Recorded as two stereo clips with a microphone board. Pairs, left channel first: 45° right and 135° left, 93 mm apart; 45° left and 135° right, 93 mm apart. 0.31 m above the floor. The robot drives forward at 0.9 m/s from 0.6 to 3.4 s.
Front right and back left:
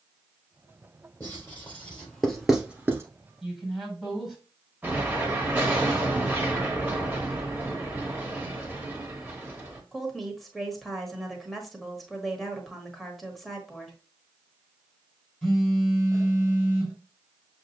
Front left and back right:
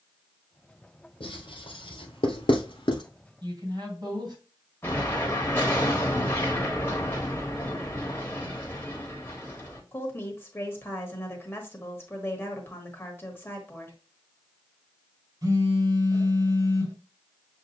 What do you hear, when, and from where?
1.2 s writing: 25° left, 2 m; by 3.0 s 75° left, 0.8 m
3.4 s a woman speaking: 140° right, 2 m
4.8 s an explosion: 85° left, 1.3 m
9.9 s a woman speaking: 40° left, 1.1 m
15.4 s a phone buzzing: 130° right, 1.9 m